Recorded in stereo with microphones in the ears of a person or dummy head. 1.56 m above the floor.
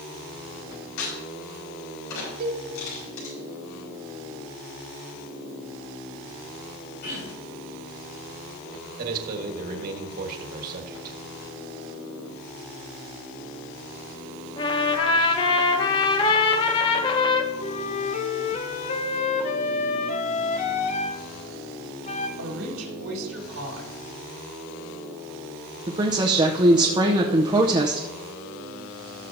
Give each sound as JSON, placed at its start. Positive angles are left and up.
{"t": 1.0, "sound": "a crack", "side_deg": 85, "distance_m": 5.5}
{"t": 2.4, "sound": "a cowbell", "side_deg": -50, "distance_m": 5.0}
{"t": 7.0, "sound": "throat clearing", "side_deg": 55, "distance_m": 4.5}
{"t": 9.0, "sound": "a man speaking", "side_deg": -55, "distance_m": 1.6}
{"t": 14.6, "sound": "a trumpet", "side_deg": 30, "distance_m": 0.8}
{"t": 17.6, "sound": "a flute", "side_deg": 40, "distance_m": 0.9}
{"t": 22.4, "sound": "a woman speaking", "side_deg": -75, "distance_m": 5.0}
{"t": 25.9, "sound": "a woman speaking", "side_deg": -25, "distance_m": 0.8}